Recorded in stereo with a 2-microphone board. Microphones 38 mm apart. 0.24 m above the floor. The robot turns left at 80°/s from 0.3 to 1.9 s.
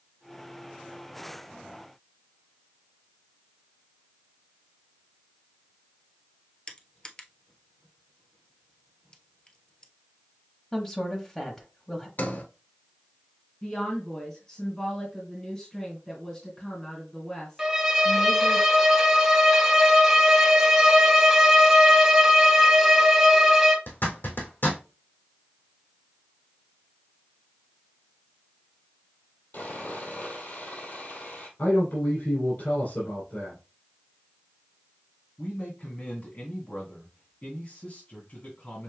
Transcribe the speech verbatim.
Some sort of fete will happen. The envoys, symbolic of the new strength that was to come out of the west, made their I don't believe he will tell us about that. We may commend any brother, any sister to the common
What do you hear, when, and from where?
6.7 s crushing: 25° left (ahead or behind), 0.8 m
10.7 s a woman speaking: 20° left (ahead or behind), 1.1 m
12.2 s a sliding door: 50° left (ahead or behind), 1.0 m
13.6 s a woman speaking: 20° left (ahead or behind), 1.9 m
17.6 s a violin: 10° right (ahead or behind), 0.9 m
23.9 s a zipper: 60° left (ahead or behind), 1.7 m
29.5 s sawing: 70° left (ahead or behind), 3 m
31.6 s a man speaking: 60° left (ahead or behind), 3 m
35.4 s a man speaking: 40° left (ahead or behind), 2.5 m